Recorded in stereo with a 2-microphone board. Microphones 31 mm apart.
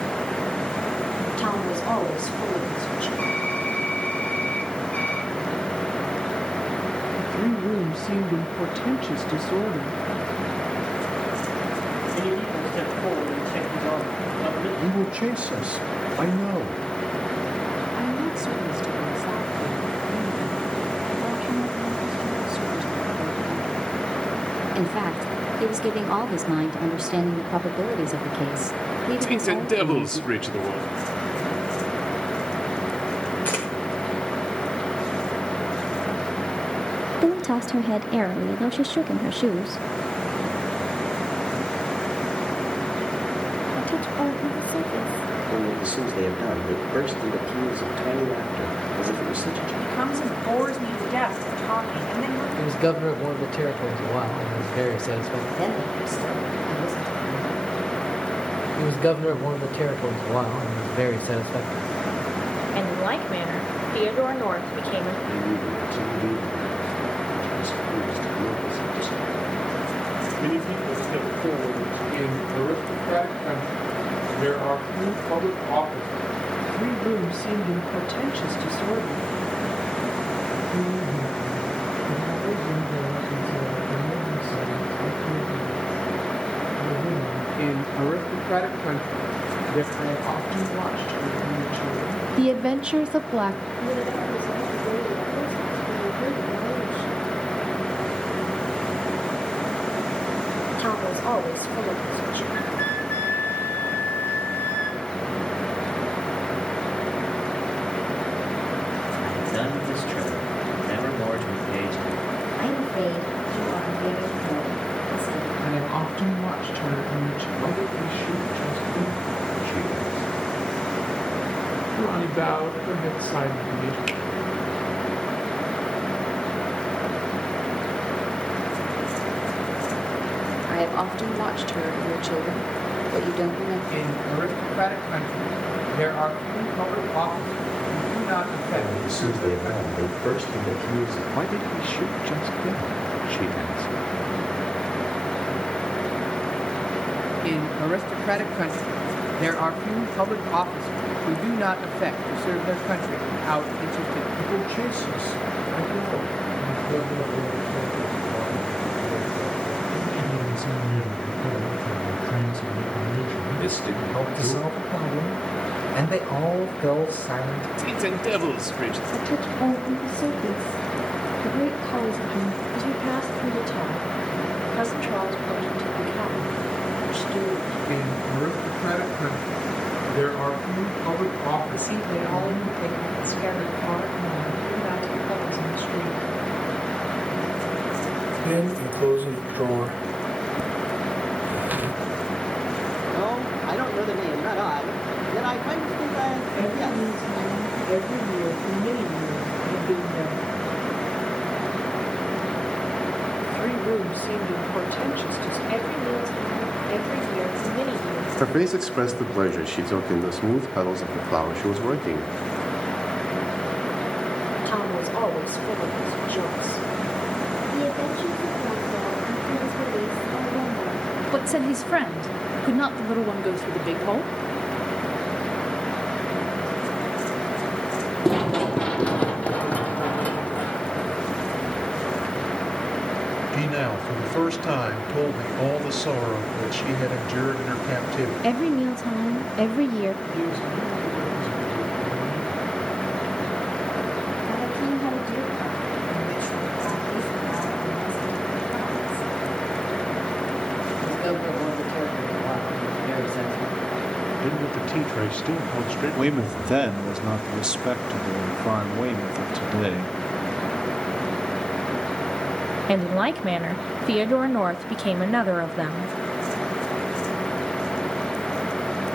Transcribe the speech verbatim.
The town was always full of mischief. The three rooms seemed in portentous disorder. He will chase us. I know. I'm not supposed to go south there. In fact, he was giving all his mind to understanding the probabilities of the case. Saints and devils, Rachel the Wolf. Billy tossed her head airily, though she shook in her shoes. One of the sins they have done, they burst into peals of tiny laughter, as if it was such a joke. He comes and bores me to death for talking, and then... He was governor of one of the territories a while, and he was very satisfied. Then he still, I listened to him. He was governor of one of the territories a while, and he was very satisfied. And in like manner, Theodore North became a... Many people step forward in aristocratic country. There are few public offices. Three rooms seemed in portentous disorder. In aristocratic country, there are often watched with The Adventures of Black. Town was always full of mischief. None of this trouble, never more to engage in. I am afraid you are a very poor. I have often watched her in which whether they shoot just good she was. Ronnie bowed her head silently. I have often watched her and her children, but you don't remember. In aristocratic countries, there are few public offices. Not and as soon as they found, they burst into tears. Why did he shoot just then? She asked. In aristocratic countries, there are few public officers who do not affect to serve their country without interested. People chase us. I know. This didn't help to solve the problem. And they all fell silent. Saints and devils, Rachel. I touched all on the surface. The great calls of him as we passed through the town. Cousin Charles pointed to the cabin, which stood in aristocratic country. There are few public offices. See, they all in the paper and scattered far and wide, even out to the puddles in the street. In and closing the drawer. No, I don't know the name, not I. Yet I kind of think I every yes. time, every year, for many years, I've been there. Three rooms seemed in portentous to every meal time, every year, for many years. Her face expressed the pleasure she took in the smooth petals of the flower she was working. Tom was always full of his jokes. The adventures of Blackwell until his release are one more. But said his friend, could not the little one go through the big hole? He now, for the first time, told me all the sorrow that she had endured in her captivity. Every mealtime, every year. I have seen how to do it. Then with the tea tray still held straight. Weymouth then was not the respectable and fine Weymouth of today. And in like manner, Theodore North became another of them.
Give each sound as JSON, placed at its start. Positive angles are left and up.
{"t": 1.4, "sound": "a woman speaking", "side_deg": 40, "distance_m": 4.0}
{"t": 3.2, "sound": "typing on a keyboard", "side_deg": 45, "distance_m": 9.0}
{"t": 7.2, "sound": "a woman speaking", "side_deg": 20, "distance_m": 0.8}
{"t": 12.1, "sound": "a man speaking", "side_deg": 45, "distance_m": 4.5}
{"t": 14.8, "sound": "a man speaking", "side_deg": -35, "distance_m": 1.1}
{"t": 18.0, "sound": "a woman speaking", "side_deg": -25, "distance_m": 1.4}
{"t": 24.8, "sound": "a woman speaking", "side_deg": -25, "distance_m": 1.1}
{"t": 29.2, "sound": "a man speaking", "side_deg": 25, "distance_m": 1.2}
{"t": 33.5, "sound": "a camera shutter", "side_deg": 85, "distance_m": 5.5}
{"t": 37.2, "sound": "a woman speaking", "side_deg": -10, "distance_m": 0.6}
{"t": 43.8, "sound": "a woman speaking", "side_deg": 50, "distance_m": 1.1}
{"t": 45.5, "sound": "a man speaking", "side_deg": -30, "distance_m": 1.7}
{"t": 49.8, "sound": "a woman speaking", "side_deg": 35, "distance_m": 3.5}
{"t": 52.6, "sound": "a man speaking", "side_deg": 30, "distance_m": 1.7}
{"t": 55.6, "sound": "a woman speaking", "side_deg": 10, "distance_m": 2.0}
{"t": 58.8, "sound": "a man speaking", "side_deg": 55, "distance_m": 1.9}
{"t": 62.8, "sound": "a woman speaking", "side_deg": 50, "distance_m": 1.6}
{"t": 65.3, "sound": "a man speaking", "side_deg": 80, "distance_m": 5.5}
{"t": 70.4, "sound": "a man speaking", "side_deg": -55, "distance_m": 1.2}
{"t": 72.1, "sound": "a man speaking", "side_deg": 60, "distance_m": 9.5}
{"t": 76.6, "sound": "a woman speaking", "side_deg": 45, "distance_m": 3.0}
{"t": 80.7, "sound": "a woman speaking", "side_deg": 75, "distance_m": 6.5}
{"t": 87.6, "sound": "a man speaking", "side_deg": 55, "distance_m": 1.4}
{"t": 89.9, "sound": "a woman speaking", "side_deg": 70, "distance_m": 5.0}
{"t": 92.4, "sound": "a woman speaking", "side_deg": -35, "distance_m": 1.1}
{"t": 93.8, "sound": "a woman speaking", "side_deg": 70, "distance_m": 10.0}
{"t": 100.8, "sound": "a woman speaking", "side_deg": 70, "distance_m": 2.5}
{"t": 102.5, "sound": "a flute", "side_deg": 80, "distance_m": 5.0}
{"t": 109.2, "sound": "a man speaking", "side_deg": 50, "distance_m": 4.5}
{"t": 112.6, "sound": "a woman speaking", "side_deg": 55, "distance_m": 5.0}
{"t": 115.6, "sound": "a woman speaking", "side_deg": 75, "distance_m": 5.0}
{"t": 117.6, "sound": "a man speaking", "side_deg": 55, "distance_m": 8.0}
{"t": 122.0, "sound": "a woman speaking", "side_deg": 45, "distance_m": 1.8}
{"t": 124.1, "sound": "a finger snap", "side_deg": 15, "distance_m": 1.8}
{"t": 130.7, "sound": "a woman speaking", "side_deg": -10, "distance_m": 1.4}
{"t": 133.9, "sound": "a man speaking", "side_deg": 60, "distance_m": 4.0}
{"t": 138.7, "sound": "a man speaking", "side_deg": 40, "distance_m": 3.0}
{"t": 141.3, "sound": "a man speaking", "side_deg": 35, "distance_m": 0.8}
{"t": 147.4, "sound": "a man speaking", "side_deg": -20, "distance_m": 0.8}
{"t": 154.3, "sound": "a man speaking", "side_deg": 55, "distance_m": 7.5}
{"t": 156.6, "sound": "a man speaking", "side_deg": 50, "distance_m": 7.0}
{"t": 159.9, "sound": "a man speaking", "side_deg": 35, "distance_m": 3.5}
{"t": 163.6, "sound": "a man speaking", "side_deg": 60, "distance_m": 3.0}
{"t": 167.8, "sound": "a man speaking", "side_deg": -25, "distance_m": 1.2}
{"t": 169.1, "sound": "a woman speaking", "side_deg": 35, "distance_m": 1.8}
{"t": 172.7, "sound": "a woman speaking", "side_deg": 20, "distance_m": 2.5}
{"t": 177.9, "sound": "a man speaking", "side_deg": 85, "distance_m": 5.5}
{"t": 181.7, "sound": "a woman speaking", "side_deg": 70, "distance_m": 3.0}
{"t": 188.4, "sound": "a drawer", "side_deg": -75, "distance_m": 0.9}
{"t": 193.1, "sound": "a man speaking", "side_deg": -15, "distance_m": 1.1}
{"t": 196.6, "sound": "a woman speaking", "side_deg": 55, "distance_m": 7.5}
{"t": 203.4, "sound": "a woman speaking", "side_deg": 65, "distance_m": 2.5}
{"t": 205.7, "sound": "a woman speaking", "side_deg": 30, "distance_m": 2.5}
{"t": 208.4, "sound": "a man speaking", "side_deg": -20, "distance_m": 1.2}
{"t": 214.7, "sound": "a woman speaking", "side_deg": 60, "distance_m": 2.5}
{"t": 217.7, "sound": "a woman speaking", "side_deg": 65, "distance_m": 8.5}
{"t": 221.3, "sound": "a woman speaking", "side_deg": 10, "distance_m": 1.0}
{"t": 228.2, "sound": "running footsteps", "side_deg": 5, "distance_m": 0.8}
{"t": 233.5, "sound": "a man speaking", "side_deg": 15, "distance_m": 2.5}
{"t": 238.4, "sound": "a woman speaking", "side_deg": 20, "distance_m": 0.6}
{"t": 240.2, "sound": "a man speaking", "side_deg": 40, "distance_m": 5.0}
{"t": 244.5, "sound": "a woman speaking", "side_deg": 50, "distance_m": 4.5}
{"t": 251.0, "sound": "a man speaking", "side_deg": 45, "distance_m": 4.0}
{"t": 254.4, "sound": "a man speaking", "side_deg": 35, "distance_m": 1.1}
{"t": 256.1, "sound": "a man speaking", "side_deg": -30, "distance_m": 0.9}
{"t": 262.9, "sound": "a woman speaking", "side_deg": -15, "distance_m": 0.6}